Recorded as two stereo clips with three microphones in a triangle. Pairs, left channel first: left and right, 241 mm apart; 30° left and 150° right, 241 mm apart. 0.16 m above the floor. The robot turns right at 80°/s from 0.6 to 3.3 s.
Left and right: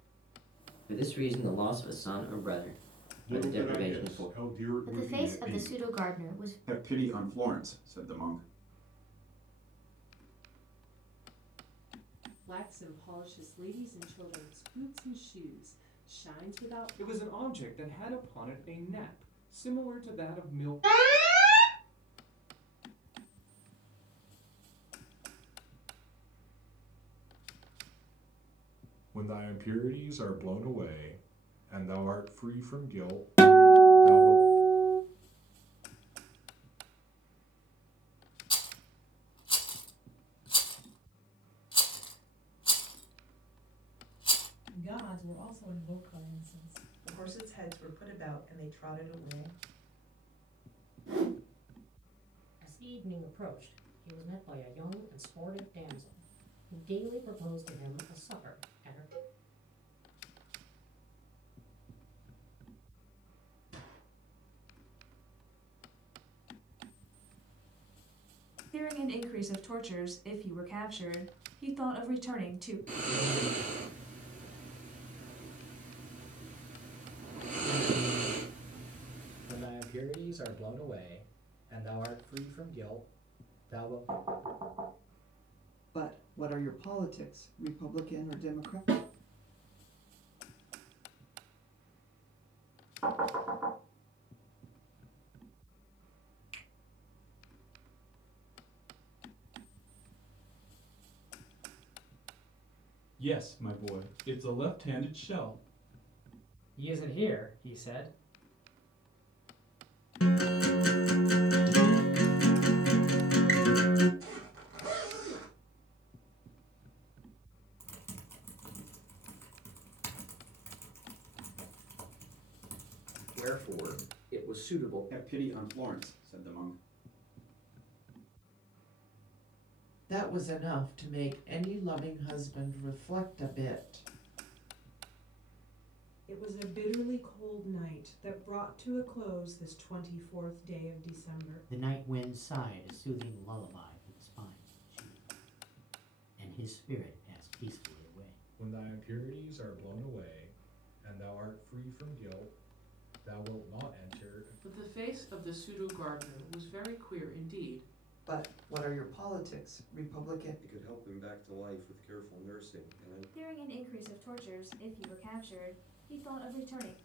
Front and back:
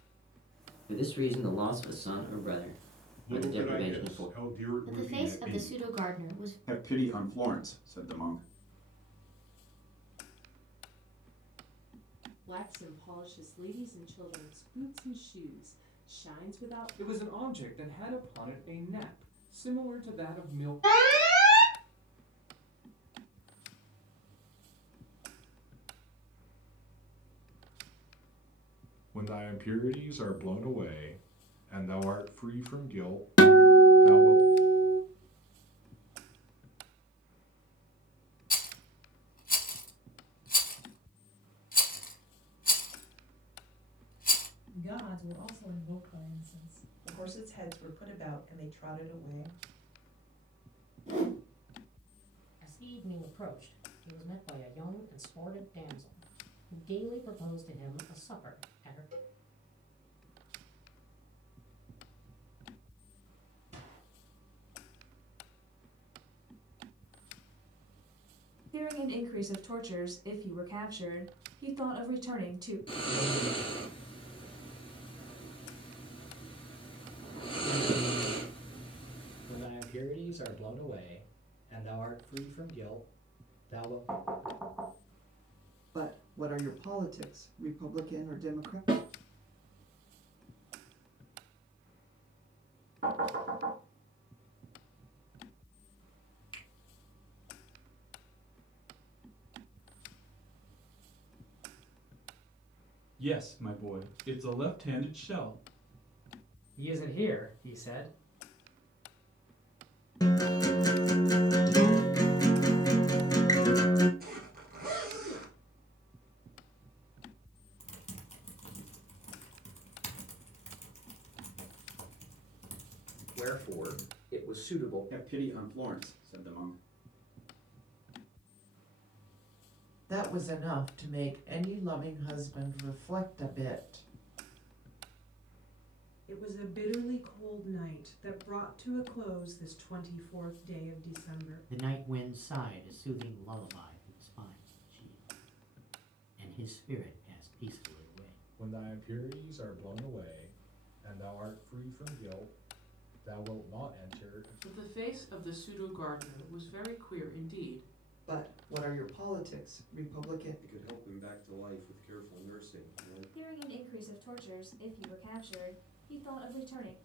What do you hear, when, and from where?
0.9 s a man speaking: 70° left, 1.4 m; by 4.3 s 95° right, 1.4 m
3.3 s a man speaking: 55° right, 3 m; by 5.9 s 50° right, 3 m
4.9 s a woman speaking: 160° right, 1.1 m
6.7 s a man speaking: 30° right, 1.2 m
12.5 s a woman speaking: 85° right, 2.5 m
17.0 s a man speaking: 150° left, 2 m
20.8 s an alarm: 40° right, 2.5 m
29.1 s a man speaking: 40° right, 1.0 m
33.4 s a guitar: 10° left, 0.6 m
38.5 s a rattle: 40° left, 0.5 m
44.7 s a woman speaking: 140° left, 2.5 m
47.0 s a woman speaking: 85° left, 2 m
51.1 s a whoosh: 95° right, 1.7 m
52.6 s a man speaking: 45° right, 3 m
59.1 s a cowbell: 110° right, 1.0 m
63.7 s a gunshot: 90° right, 3 m
68.7 s a woman speaking: 175° right, 1.1 m
72.9 s snoring: 35° right, 1.5 m
79.5 s a man speaking: 20° right, 1.9 m
84.1 s knocking: 65° right, 0.9 m
85.9 s a woman speaking: 145° left, 1.6 m
88.9 s a snare drum: 85° right, 2.5 m
93.0 s knocking: 170° right, 1.8 m
96.5 s a finger snap: 70° left, 1.1 m
103.2 s a man speaking: 125° left, 1.4 m
106.8 s a man speaking: 75° left, 1.0 m
110.2 s a guitar: 100° left, 0.6 m
114.2 s a zipper: 100° right, 1.7 m
117.8 s typing on a keyboard: 25° left, 1.0 m
123.4 s a man speaking: 45° right, 2 m
125.1 s a man speaking: 115° right, 1.8 m
130.1 s a woman speaking: 135° left, 2.5 m
136.3 s a woman speaking: 40° left, 1.4 m
141.7 s a man speaking: 145° left, 1.1 m
148.6 s a man speaking: 80° right, 3 m
154.6 s a woman speaking: 30° right, 1.5 m
158.3 s a woman speaking: 165° left, 2.5 m
160.6 s a man speaking: 105° right, 2 m
163.3 s a woman speaking: 25° left, 1.4 m